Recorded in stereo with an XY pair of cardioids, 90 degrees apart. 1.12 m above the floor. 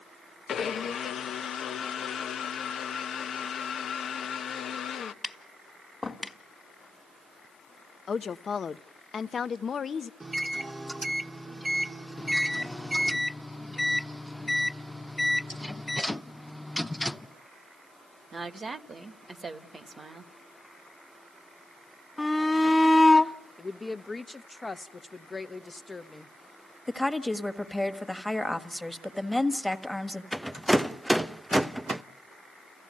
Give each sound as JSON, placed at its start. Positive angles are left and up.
{"t": 0.5, "sound": "a blender", "azimuth_deg": 65, "distance_m": 0.9}
{"t": 5.2, "sound": "tapping", "azimuth_deg": 30, "distance_m": 2.0}
{"t": 8.1, "sound": "a woman speaking", "azimuth_deg": 50, "distance_m": 0.8}
{"t": 10.2, "sound": "a microwave", "azimuth_deg": -20, "distance_m": 1.1}
{"t": 12.2, "sound": "a microwave", "azimuth_deg": 15, "distance_m": 0.6}
{"t": 18.3, "sound": "a woman speaking", "azimuth_deg": -40, "distance_m": 1.2}
{"t": 22.2, "sound": "a shout", "azimuth_deg": 20, "distance_m": 1.1}
{"t": 23.6, "sound": "a woman speaking", "azimuth_deg": 30, "distance_m": 1.0}
{"t": 26.9, "sound": "a woman speaking", "azimuth_deg": 10, "distance_m": 1.5}
{"t": 30.3, "sound": "a rattle", "azimuth_deg": -10, "distance_m": 0.7}